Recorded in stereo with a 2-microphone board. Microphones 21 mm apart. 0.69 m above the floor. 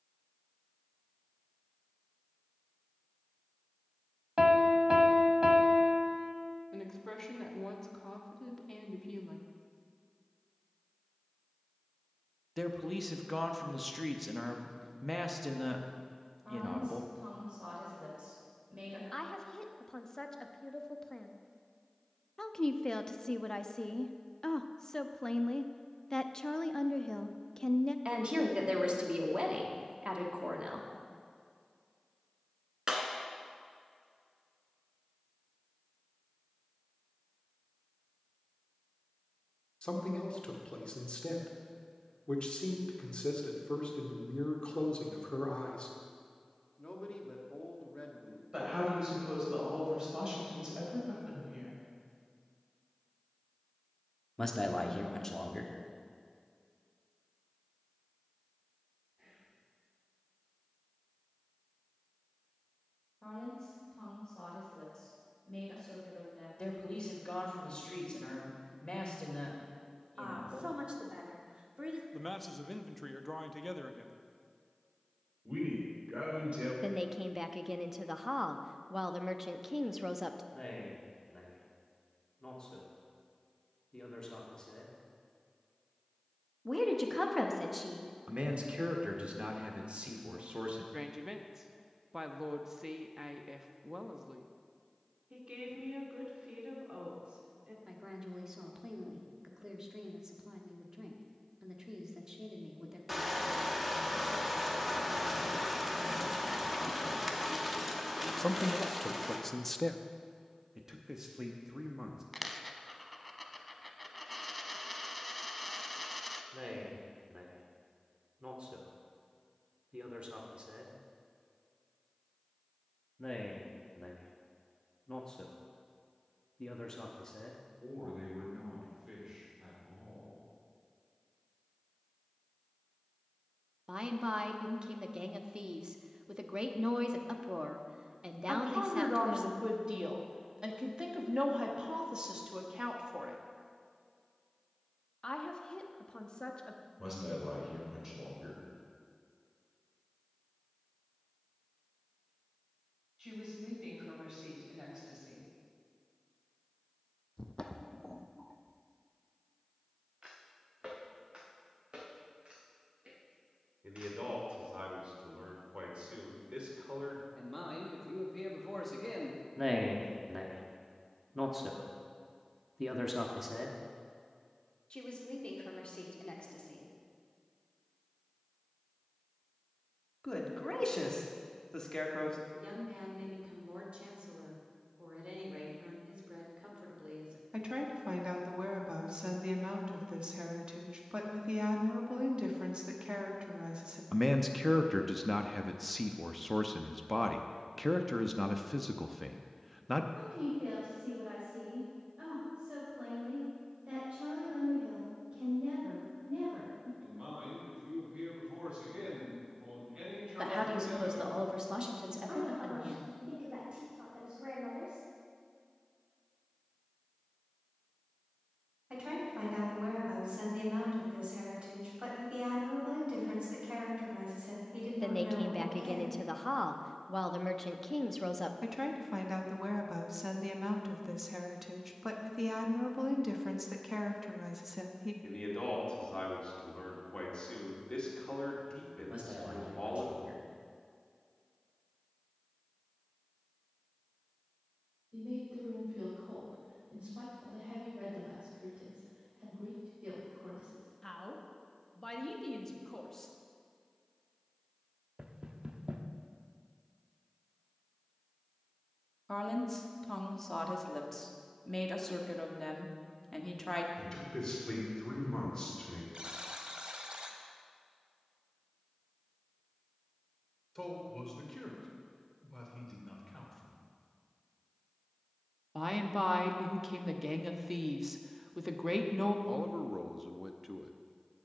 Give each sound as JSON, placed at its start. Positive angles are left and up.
{"t": 4.4, "sound": "a piano", "side_deg": -40, "distance_m": 0.9}
{"t": 6.7, "sound": "a woman speaking", "side_deg": 25, "distance_m": 1.3}
{"t": 12.6, "sound": "a man speaking", "side_deg": 5, "distance_m": 0.8}
{"t": 16.4, "sound": "a woman speaking", "side_deg": -55, "distance_m": 3.5}
{"t": 19.1, "sound": "a woman speaking", "side_deg": 30, "distance_m": 0.7}
{"t": 22.4, "sound": "a woman speaking", "side_deg": 35, "distance_m": 0.5}
{"t": 28.1, "sound": "a woman speaking", "side_deg": -55, "distance_m": 1.3}
{"t": 32.9, "sound": "breaking glass", "side_deg": -40, "distance_m": 1.6}
{"t": 39.8, "sound": "a man speaking", "side_deg": 55, "distance_m": 1.5}
{"t": 46.8, "sound": "a man speaking", "side_deg": 50, "distance_m": 1.3}
{"t": 48.5, "sound": "a woman speaking", "side_deg": -35, "distance_m": 4.0}
{"t": 54.4, "sound": "a man speaking", "side_deg": 20, "distance_m": 1.3}
{"t": 59.2, "sound": "whispering", "side_deg": -35, "distance_m": 2.5}
{"t": 63.2, "sound": "a woman speaking", "side_deg": 30, "distance_m": 2.0}
{"t": 66.6, "sound": "a man speaking", "side_deg": 50, "distance_m": 2.5}
{"t": 70.2, "sound": "a woman speaking", "side_deg": -60, "distance_m": 1.5}
{"t": 72.1, "sound": "a man speaking", "side_deg": 10, "distance_m": 0.6}
{"t": 75.5, "sound": "a man speaking", "side_deg": -65, "distance_m": 3.0}
{"t": 76.8, "sound": "a woman speaking", "side_deg": -10, "distance_m": 0.5}
{"t": 80.5, "sound": "a man speaking", "side_deg": 35, "distance_m": 2.0}
{"t": 86.7, "sound": "a woman speaking", "side_deg": 5, "distance_m": 0.9}
{"t": 88.3, "sound": "a man speaking", "side_deg": -70, "distance_m": 1.5}
{"t": 90.9, "sound": "a woman speaking", "side_deg": -20, "distance_m": 0.6}
{"t": 95.3, "sound": "a woman speaking", "side_deg": -65, "distance_m": 2.0}
{"t": 97.8, "sound": "a woman speaking", "side_deg": -30, "distance_m": 1.4}
{"t": 103.1, "sound": "crushing", "side_deg": -5, "distance_m": 1.1}
{"t": 108.4, "sound": "a man speaking", "side_deg": 15, "distance_m": 0.5}
{"t": 110.8, "sound": "a man speaking", "side_deg": -20, "distance_m": 0.7}
{"t": 112.3, "sound": "a dropped coin", "side_deg": 0, "distance_m": 0.7}
{"t": 116.5, "sound": "a man speaking", "side_deg": -60, "distance_m": 1.7}
{"t": 123.2, "sound": "a man speaking", "side_deg": 25, "distance_m": 0.9}
{"t": 127.8, "sound": "a man speaking", "side_deg": -25, "distance_m": 2.0}
{"t": 133.9, "sound": "a woman speaking", "side_deg": -40, "distance_m": 0.8}
{"t": 138.5, "sound": "a woman speaking", "side_deg": -40, "distance_m": 1.2}
{"t": 145.2, "sound": "a woman speaking", "side_deg": 50, "distance_m": 0.8}
{"t": 147.0, "sound": "a man speaking", "side_deg": -25, "distance_m": 3.0}
{"t": 153.2, "sound": "a woman speaking", "side_deg": -40, "distance_m": 4.5}
{"t": 157.4, "sound": "footsteps", "side_deg": 45, "distance_m": 1.0}
{"t": 163.8, "sound": "a man speaking", "side_deg": -65, "distance_m": 1.8}
{"t": 167.4, "sound": "a man speaking", "side_deg": 5, "distance_m": 1.1}
{"t": 169.6, "sound": "a man speaking", "side_deg": -5, "distance_m": 1.0}
{"t": 174.9, "sound": "a woman speaking", "side_deg": 60, "distance_m": 1.7}
{"t": 180.2, "sound": "a man speaking", "side_deg": 35, "distance_m": 1.4}
{"t": 182.5, "sound": "a woman speaking", "side_deg": -65, "distance_m": 2.5}
{"t": 187.5, "sound": "a woman speaking", "side_deg": -45, "distance_m": 1.3}
{"t": 194.1, "sound": "a man speaking", "side_deg": 5, "distance_m": 0.5}
{"t": 200.1, "sound": "a woman speaking", "side_deg": -75, "distance_m": 3.5}
{"t": 207.0, "sound": "a man speaking", "side_deg": -60, "distance_m": 4.5}
{"t": 210.4, "sound": "a woman speaking", "side_deg": -35, "distance_m": 1.3}
{"t": 212.3, "sound": "a woman speaking", "side_deg": -55, "distance_m": 1.9}
{"t": 218.9, "sound": "a woman speaking", "side_deg": -65, "distance_m": 4.0}
{"t": 225.0, "sound": "a woman speaking", "side_deg": 10, "distance_m": 0.7}
{"t": 228.6, "sound": "a woman speaking", "side_deg": -5, "distance_m": 0.9}
{"t": 235.2, "sound": "a man speaking", "side_deg": 45, "distance_m": 2.0}
{"t": 239.1, "sound": "a man speaking", "side_deg": -75, "distance_m": 2.5}
{"t": 245.1, "sound": "a woman speaking", "side_deg": -70, "distance_m": 3.5}
{"t": 251.0, "sound": "a woman speaking", "side_deg": 25, "distance_m": 1.2}
{"t": 255.2, "sound": "knocking", "side_deg": -50, "distance_m": 0.7}
{"t": 259.3, "sound": "a woman speaking", "side_deg": 15, "distance_m": 1.2}
{"t": 264.0, "sound": "a man speaking", "side_deg": 25, "distance_m": 2.0}
{"t": 266.1, "sound": "a buzzer", "side_deg": -55, "distance_m": 1.0}
{"t": 270.8, "sound": "a man speaking", "side_deg": 10, "distance_m": 2.0}
{"t": 275.8, "sound": "a woman speaking", "side_deg": -5, "distance_m": 0.9}
{"t": 279.4, "sound": "a man speaking", "side_deg": -5, "distance_m": 0.5}